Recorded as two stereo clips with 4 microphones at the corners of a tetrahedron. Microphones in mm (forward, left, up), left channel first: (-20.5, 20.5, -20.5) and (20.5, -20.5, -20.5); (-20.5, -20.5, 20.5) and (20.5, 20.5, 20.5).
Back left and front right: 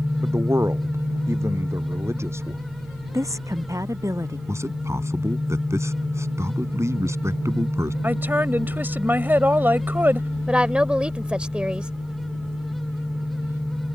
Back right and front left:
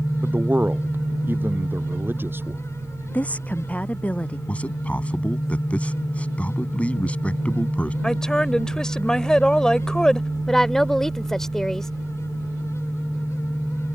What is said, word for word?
with the world, even the religious one. This compatibility. Was it possible that this stolidly respectable person... I turned and twisted my head all I could. But I have no belief in such theories.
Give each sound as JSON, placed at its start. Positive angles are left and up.
{"t": 0.2, "sound": "a man speaking", "azimuth_deg": -10}
{"t": 3.1, "sound": "a woman speaking", "azimuth_deg": -70}
{"t": 4.5, "sound": "a man speaking", "azimuth_deg": -70}
{"t": 8.0, "sound": "a woman speaking", "azimuth_deg": -65}
{"t": 10.5, "sound": "a woman speaking", "azimuth_deg": -70}